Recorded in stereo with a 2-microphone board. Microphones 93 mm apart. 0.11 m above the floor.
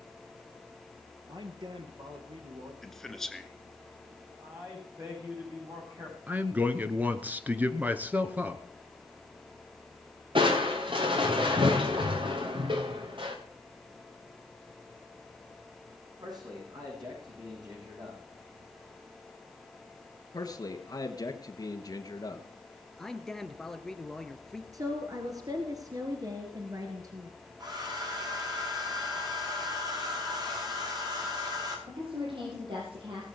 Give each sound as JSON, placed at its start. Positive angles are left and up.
{"t": 1.3, "sound": "a man speaking", "side_deg": -50, "distance_m": 2.0}
{"t": 2.8, "sound": "a man speaking", "side_deg": 5, "distance_m": 1.5}
{"t": 4.4, "sound": "a man speaking", "side_deg": -35, "distance_m": 7.0}
{"t": 6.3, "sound": "a man speaking", "side_deg": -20, "distance_m": 1.1}
{"t": 10.3, "sound": "crushing", "side_deg": -65, "distance_m": 3.0}
{"t": 16.2, "sound": "a man speaking", "side_deg": -50, "distance_m": 6.5}
{"t": 20.3, "sound": "a man speaking", "side_deg": 45, "distance_m": 1.5}
{"t": 23.0, "sound": "a man speaking", "side_deg": 5, "distance_m": 1.4}
{"t": 24.7, "sound": "a woman speaking", "side_deg": -40, "distance_m": 1.7}
{"t": 27.6, "sound": "a hair dryer", "side_deg": -50, "distance_m": 6.5}
{"t": 31.9, "sound": "a woman speaking", "side_deg": -65, "distance_m": 4.5}